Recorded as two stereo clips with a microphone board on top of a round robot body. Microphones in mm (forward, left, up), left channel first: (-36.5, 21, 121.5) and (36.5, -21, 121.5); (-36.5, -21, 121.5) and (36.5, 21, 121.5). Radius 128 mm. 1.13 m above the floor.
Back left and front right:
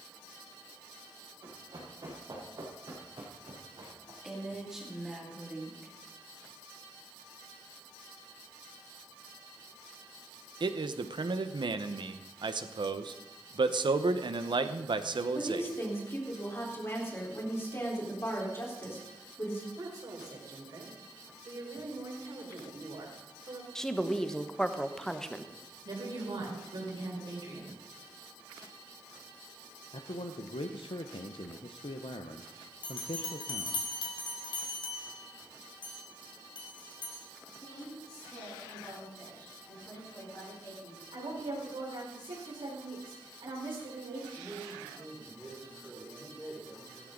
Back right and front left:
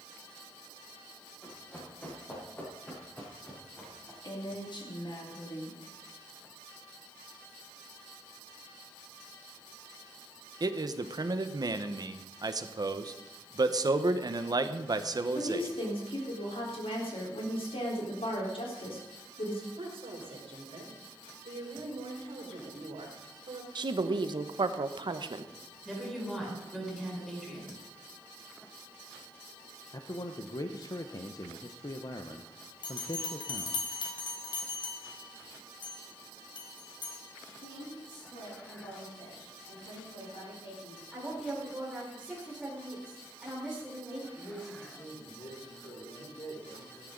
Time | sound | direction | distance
1.4 | running footsteps | 80° right | 7 m
4.2 | a woman speaking | 115° right | 2.5 m
10.6 | a man speaking | 10° right | 1.1 m
15.3 | a woman speaking | 150° right | 4 m
19.8 | a woman speaking | 15° left | 4 m
23.8 | a woman speaking | 65° left | 0.9 m
25.9 | a woman speaking | 60° right | 6 m
29.9 | a man speaking | 165° left | 0.7 m
32.8 | a bell | straight behind | 1.6 m
37.6 | a woman speaking | 145° right | 9.5 m
41.1 | a woman speaking | 55° right | 4 m
44.4 | a man speaking | 110° right | 5.5 m